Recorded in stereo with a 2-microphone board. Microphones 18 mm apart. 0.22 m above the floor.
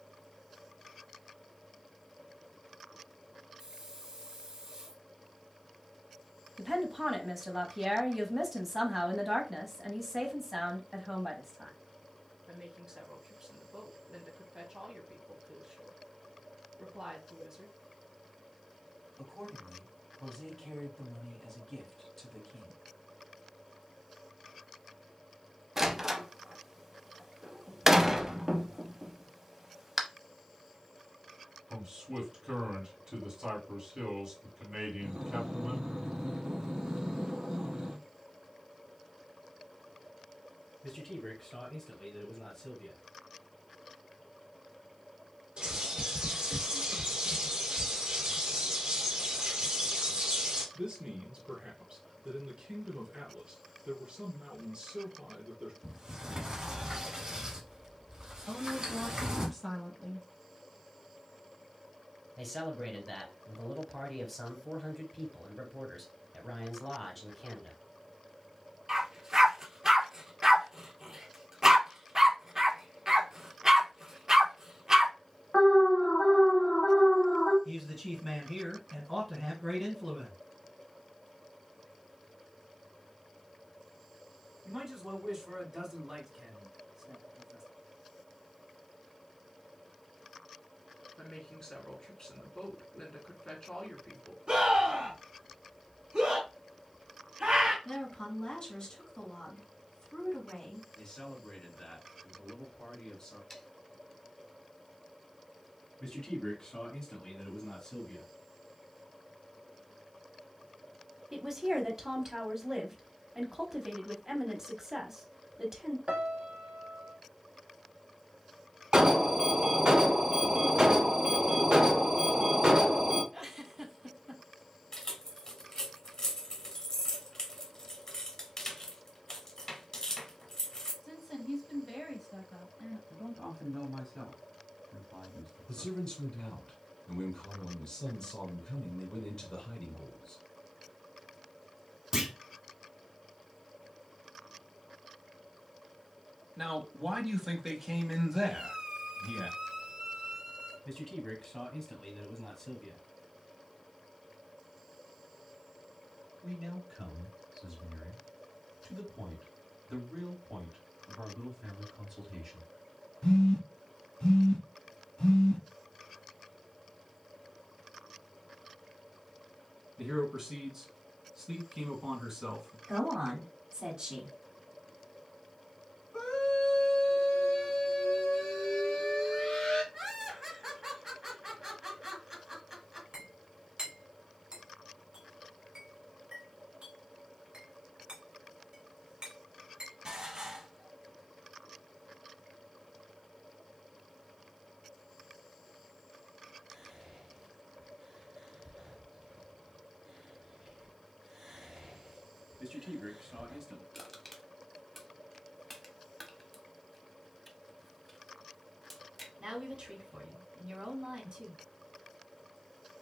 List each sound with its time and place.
3.6 s a hiss: 55° right (ahead or behind), 1.5 m
6.6 s a woman speaking: 5° right (ahead or behind), 1.1 m
12.5 s a woman speaking: 35° right (ahead or behind), 2.0 m
19.2 s a man speaking: 15° left (ahead or behind), 1.6 m
25.8 s a door slam: 20° right (ahead or behind), 0.7 m
31.7 s a man speaking: 35° right (ahead or behind), 1.8 m
35.0 s breathing: 55° right (ahead or behind), 1.2 m
40.8 s a man speaking: 20° left (ahead or behind), 1.3 m
45.6 s a bird: 70° right (ahead or behind), 2.5 m
50.8 s a man speaking: 55° right (ahead or behind), 2.5 m
55.8 s a sliding door: 40° right (ahead or behind), 1.4 m
58.5 s a woman speaking: 5° left (ahead or behind), 1.0 m
62.4 s a man speaking: centre (ahead or behind), 1.1 m
68.9 s a dog barking: 25° right (ahead or behind), 0.9 m
75.5 s an alarm: 40° left (ahead or behind), 0.8 m
77.7 s a man speaking: 5° right (ahead or behind), 1.6 m
84.7 s a man speaking: 25° right (ahead or behind), 1.2 m
91.2 s a woman speaking: 40° left (ahead or behind), 2.5 m
94.5 s a scream: 60° right (ahead or behind), 3 m
97.8 s a woman speaking: 50° left (ahead or behind), 1.9 m
101.0 s a man speaking: 45° left (ahead or behind), 1.9 m
103.5 s sawing: 10° left (ahead or behind), 0.8 m
106.0 s a man speaking: 35° left (ahead or behind), 1.4 m
111.3 s a woman speaking: 25° right (ahead or behind), 1.0 m
116.1 s a piano: 75° right (ahead or behind), 0.8 m
118.9 s an alarm: 45° right (ahead or behind), 1.7 m
123.3 s a giggle: 25° right (ahead or behind), 0.6 m
124.9 s keys jangling: 25° left (ahead or behind), 0.9 m
131.0 s a woman speaking: 10° left (ahead or behind), 0.9 m
133.1 s a man speaking: 15° left (ahead or behind), 1.1 m
135.7 s a man speaking: 40° left (ahead or behind), 1.3 m
142.1 s a clunk: 25° right (ahead or behind), 1.1 m
146.6 s a man speaking: 15° right (ahead or behind), 0.9 m
148.5 s a squeak: 55° right (ahead or behind), 1.5 m
150.8 s a man speaking: 15° left (ahead or behind), 1.1 m
156.4 s a man speaking: 30° right (ahead or behind), 1.8 m
163.2 s a phone buzzing: 50° left (ahead or behind), 1.0 m
170.0 s a man speaking: 25° right (ahead or behind), 1.9 m
172.9 s a woman speaking: 50° right (ahead or behind), 1.9 m
176.1 s a scream: 50° left (ahead or behind), 2.5 m
179.9 s laughter: 20° right (ahead or behind), 1.4 m
183.1 s a clink: 55° right (ahead or behind), 1.7 m
190.1 s dishes clattering: 45° right (ahead or behind), 1.2 m
196.7 s whispering: 35° right (ahead or behind), 1.6 m
202.6 s a man speaking: 30° right (ahead or behind), 1.0 m
203.9 s crushing: 5° left (ahead or behind), 0.8 m
209.4 s a woman speaking: 60° right (ahead or behind), 3 m